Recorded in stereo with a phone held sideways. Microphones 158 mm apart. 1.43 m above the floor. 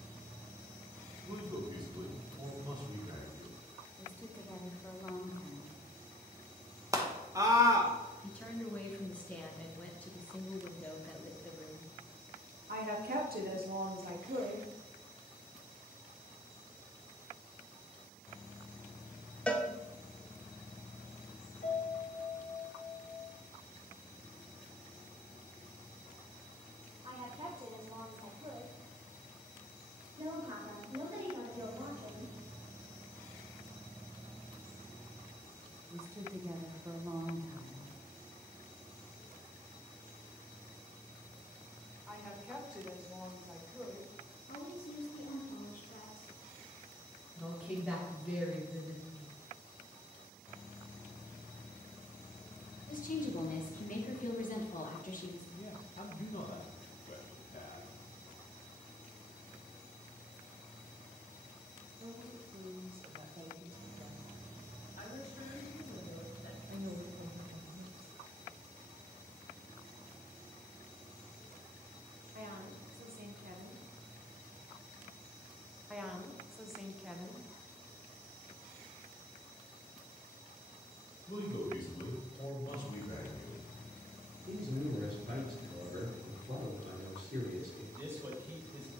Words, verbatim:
Muito obviously, what must we carry? They stood together for a long time. Ah! He turned away from the stand and went to the single window that lit the room. I have kept it as long as I could. Together for a long time. I have kept it as long as I could. Always use the unpolished dress. It all came back very vividly. This changeableness can make her feel resentful after she was... Yeah, how do you know that? Saint Kevin. Will you go peaceably, or must we drag you? These numerous bites, however, imply a kind of serious. Is this what keeps his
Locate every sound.
1.2 s a man speaking: 25° right (ahead or behind), 1.4 m
4.0 s a woman speaking: 15° left (ahead or behind), 1.0 m
6.9 s a scream: 20° right (ahead or behind), 1.1 m
8.2 s a woman speaking: 10° left (ahead or behind), 1.1 m
12.7 s a woman speaking: 75° right (ahead or behind), 0.7 m
19.5 s a cowbell: 10° left (ahead or behind), 0.8 m
21.6 s a piano: 60° left (ahead or behind), 0.9 m
27.0 s a woman speaking: 35° right (ahead or behind), 1.4 m
30.2 s a woman speaking: 40° right (ahead or behind), 3 m
35.9 s a woman speaking: 20° right (ahead or behind), 0.9 m
42.1 s a woman speaking: 5° right (ahead or behind), 1.4 m
44.5 s a woman speaking: 70° left (ahead or behind), 1.8 m
47.4 s a woman speaking: centre (ahead or behind), 1.7 m
52.9 s a woman speaking: 60° left (ahead or behind), 1.4 m
55.6 s a man speaking: 60° left (ahead or behind), 1.6 m
62.0 s a woman speaking: 35° right (ahead or behind), 1.0 m
65.0 s a woman speaking: 75° left (ahead or behind), 3 m
66.7 s a woman speaking: 75° right (ahead or behind), 0.8 m
72.3 s a woman speaking: 70° right (ahead or behind), 1.0 m
75.9 s a woman speaking: centre (ahead or behind), 0.9 m
81.3 s a man speaking: 30° left (ahead or behind), 3 m
84.5 s a man speaking: 80° right, 3 m
88.0 s a man speaking: 15° right (ahead or behind), 1.7 m